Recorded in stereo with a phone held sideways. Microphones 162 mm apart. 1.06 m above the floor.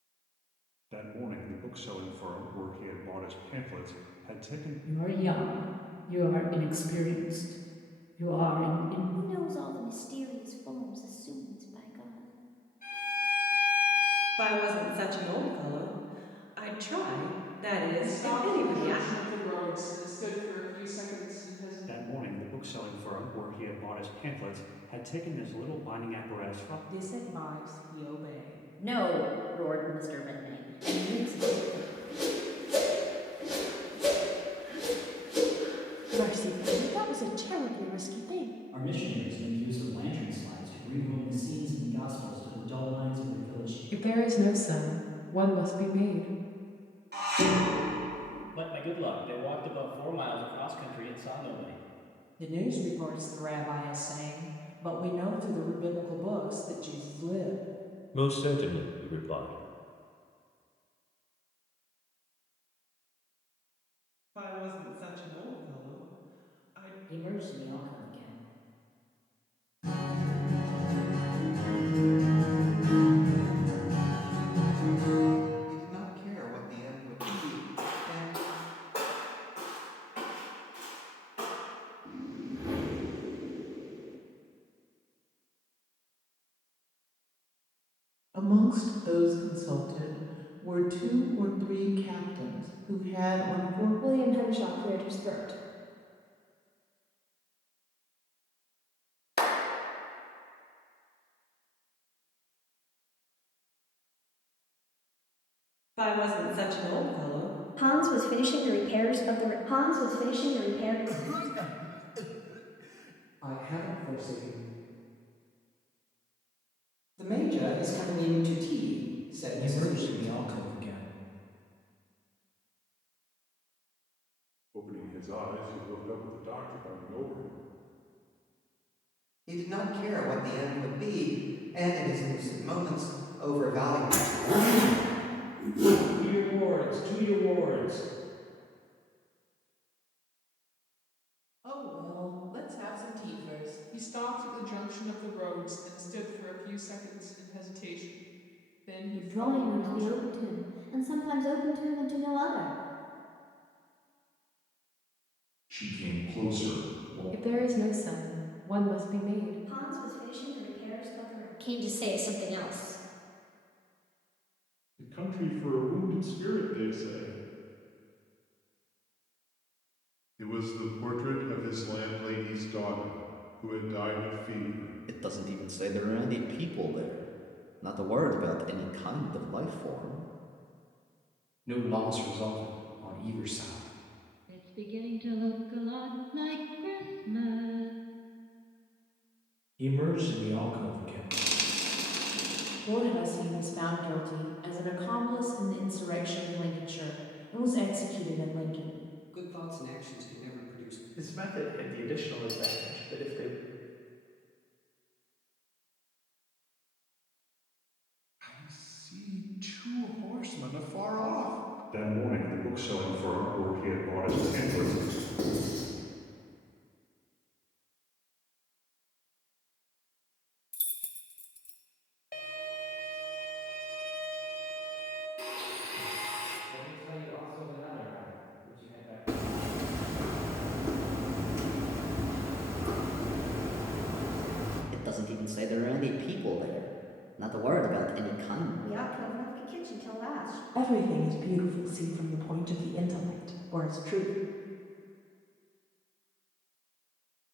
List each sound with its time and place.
0.9 s a man speaking: 40° right (ahead or behind), 0.7 m
4.9 s a woman speaking: 60° left (ahead or behind), 1.0 m
9.1 s a woman speaking: 5° left (ahead or behind), 0.7 m
12.8 s a violin: 50° left (ahead or behind), 1.6 m
14.4 s a woman speaking: 60° right (ahead or behind), 1.0 m
18.0 s a woman speaking: 40° left (ahead or behind), 0.9 m
21.9 s a man speaking: 45° left (ahead or behind), 0.7 m
26.9 s a woman speaking: 20° right (ahead or behind), 0.9 m
28.8 s a woman speaking: 10° left (ahead or behind), 1.0 m
30.8 s a whoosh: centre (ahead or behind), 1.5 m
36.1 s a woman speaking: 25° right (ahead or behind), 0.6 m
38.7 s a man speaking: 30° right (ahead or behind), 2 m
43.9 s a woman speaking: 60° left (ahead or behind), 1.0 m
47.1 s dishes clattering: 80° right, 0.8 m
48.5 s a man speaking: 55° left (ahead or behind), 0.9 m
52.4 s a woman speaking: 25° right (ahead or behind), 1.0 m
58.1 s a man speaking: 40° left (ahead or behind), 0.5 m
64.3 s a woman speaking: 55° right (ahead or behind), 1.5 m
67.1 s a man speaking: 45° left (ahead or behind), 1.6 m
69.8 s a guitar: 55° left (ahead or behind), 2 m
75.7 s a man speaking: 20° right (ahead or behind), 1.1 m
77.2 s footsteps: 10° right (ahead or behind), 1.3 m; by 81.5 s 50° left (ahead or behind), 5.5 m
82.0 s a whoosh: 20° right (ahead or behind), 0.6 m
88.3 s a woman speaking: 60° right (ahead or behind), 1.7 m
94.0 s a woman speaking: 85° right, 1.9 m
99.4 s a clap: 70° left (ahead or behind), 1.4 m
106.0 s a woman speaking: 55° left (ahead or behind), 1.3 m
107.8 s a woman speaking: 50° left (ahead or behind), 0.7 m
109.7 s a woman speaking: 5° left (ahead or behind), 0.7 m
111.1 s a cough: 20° right (ahead or behind), 0.6 m
113.4 s a man speaking: 25° left (ahead or behind), 1.2 m
117.2 s a man speaking: 25° right (ahead or behind), 2 m
119.6 s a man speaking: 65° left (ahead or behind), 0.9 m
124.7 s a man speaking: 50° right (ahead or behind), 1.9 m
129.5 s a man speaking: 5° right (ahead or behind), 2 m
134.1 s a zipper: 40° right (ahead or behind), 1.8 m
136.2 s a man speaking: 40° left (ahead or behind), 1.0 m
141.6 s a woman speaking: 50° right (ahead or behind), 1.6 m
143.9 s a woman speaking: 50° left (ahead or behind), 1.1 m
149.1 s a woman speaking: 40° right (ahead or behind), 1.8 m
155.7 s a man speaking: 60° right (ahead or behind), 2.5 m
157.3 s a woman speaking: 35° right (ahead or behind), 1.2 m
159.7 s a woman speaking: 50° left (ahead or behind), 2.5 m
161.6 s a woman speaking: 35° right (ahead or behind), 0.9 m
165.0 s a man speaking: 40° left (ahead or behind), 2 m
170.4 s a man speaking: 20° left (ahead or behind), 1.0 m
175.1 s a man speaking: 45° right (ahead or behind), 0.6 m
181.7 s a man speaking: 5° right (ahead or behind), 1.6 m
184.5 s singing: 80° right, 0.6 m
189.8 s a man speaking: 45° right (ahead or behind), 1.1 m
191.3 s frying: 75° right (ahead or behind), 0.7 m
192.9 s a woman speaking: 30° left (ahead or behind), 1.3 m
199.3 s a man speaking: 40° left (ahead or behind), 1.4 m
201.2 s a man speaking: 10° left (ahead or behind), 1.7 m
202.5 s a bell: 30° left (ahead or behind), 0.6 m
208.4 s a man speaking: 70° right (ahead or behind), 0.8 m
211.9 s a man speaking: 70° right (ahead or behind), 2.5 m
214.3 s writing: 15° right (ahead or behind), 2.5 m
220.7 s keys jangling: 85° left, 0.6 m
222.3 s a violin: 60° left (ahead or behind), 0.6 m
225.4 s a blender: 40° right (ahead or behind), 1.5 m
226.7 s a man speaking: 40° left (ahead or behind), 2 m
229.3 s hammering: 15° right (ahead or behind), 0.6 m
234.9 s a man speaking: 50° right (ahead or behind), 0.5 m
238.8 s a woman speaking: 10° left (ahead or behind), 1.0 m
240.8 s a woman speaking: 25° right (ahead or behind), 1.5 m